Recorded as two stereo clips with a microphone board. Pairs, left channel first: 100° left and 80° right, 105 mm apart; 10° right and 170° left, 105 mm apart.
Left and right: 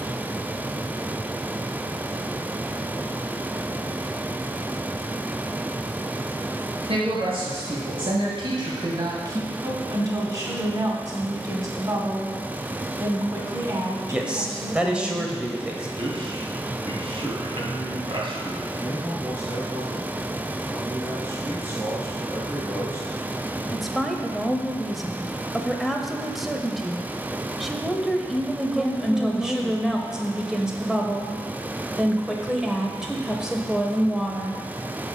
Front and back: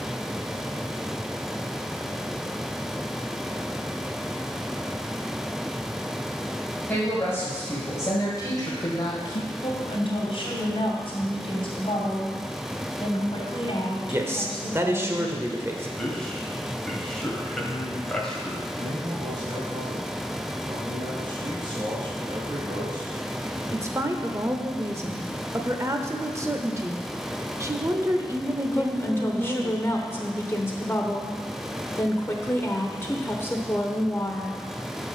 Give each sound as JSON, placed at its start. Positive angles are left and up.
{"t": 6.9, "sound": "a woman speaking", "azimuth_deg": -80, "distance_m": 2.5}
{"t": 9.6, "sound": "a woman speaking", "azimuth_deg": -30, "distance_m": 2.5}
{"t": 14.1, "sound": "a man speaking", "azimuth_deg": -150, "distance_m": 1.1}
{"t": 16.0, "sound": "a man speaking", "azimuth_deg": -90, "distance_m": 2.0}
{"t": 18.8, "sound": "a man speaking", "azimuth_deg": -150, "distance_m": 4.0}
{"t": 23.7, "sound": "a woman speaking", "azimuth_deg": -170, "distance_m": 0.9}
{"t": 28.7, "sound": "a woman speaking", "azimuth_deg": -5, "distance_m": 0.9}